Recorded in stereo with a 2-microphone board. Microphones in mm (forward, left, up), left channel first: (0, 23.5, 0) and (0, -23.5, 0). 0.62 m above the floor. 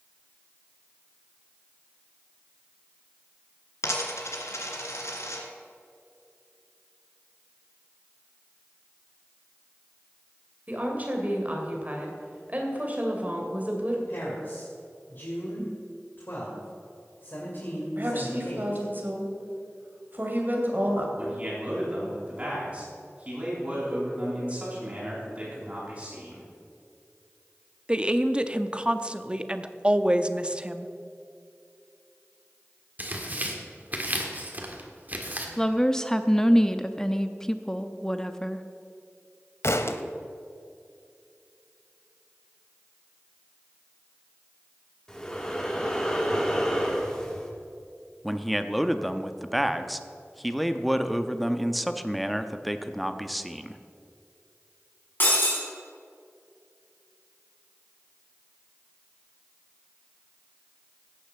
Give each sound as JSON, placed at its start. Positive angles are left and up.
{"t": 3.8, "sound": "a dropped coin", "side_deg": 80, "distance_m": 1.8}
{"t": 10.7, "sound": "a woman speaking", "side_deg": -35, "distance_m": 2.5}
{"t": 14.1, "sound": "a man speaking", "side_deg": 55, "distance_m": 3.0}
{"t": 18.0, "sound": "a woman speaking", "side_deg": -40, "distance_m": 2.5}
{"t": 21.2, "sound": "a man speaking", "side_deg": -35, "distance_m": 5.0}
{"t": 27.9, "sound": "a woman speaking", "side_deg": -20, "distance_m": 0.6}
{"t": 33.0, "sound": "tearing paper", "side_deg": -35, "distance_m": 1.6}
{"t": 35.6, "sound": "a woman speaking", "side_deg": 15, "distance_m": 0.6}
{"t": 39.6, "sound": "a thud", "side_deg": 70, "distance_m": 0.8}
{"t": 45.1, "sound": "breathing", "side_deg": 15, "distance_m": 1.8}
{"t": 48.2, "sound": "a man speaking", "side_deg": 0, "distance_m": 0.6}
{"t": 55.2, "sound": "breaking glass", "side_deg": 45, "distance_m": 3.5}